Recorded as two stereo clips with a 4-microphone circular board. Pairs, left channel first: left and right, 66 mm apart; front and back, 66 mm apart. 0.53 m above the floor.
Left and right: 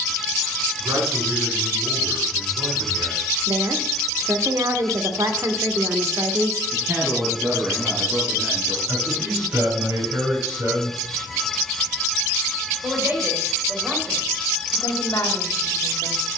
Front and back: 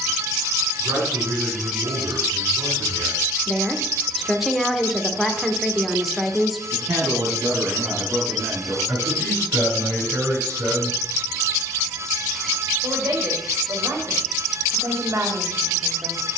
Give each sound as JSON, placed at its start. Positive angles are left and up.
{"t": 0.8, "sound": "a man speaking", "azimuth_deg": -140, "distance_m": 6.5}
{"t": 3.5, "sound": "a woman speaking", "azimuth_deg": -95, "distance_m": 1.4}
{"t": 6.7, "sound": "a man speaking", "azimuth_deg": -145, "distance_m": 4.5}
{"t": 8.9, "sound": "a man speaking", "azimuth_deg": -135, "distance_m": 7.0}
{"t": 12.8, "sound": "a woman speaking", "azimuth_deg": -150, "distance_m": 3.0}
{"t": 14.7, "sound": "a woman speaking", "azimuth_deg": 135, "distance_m": 2.0}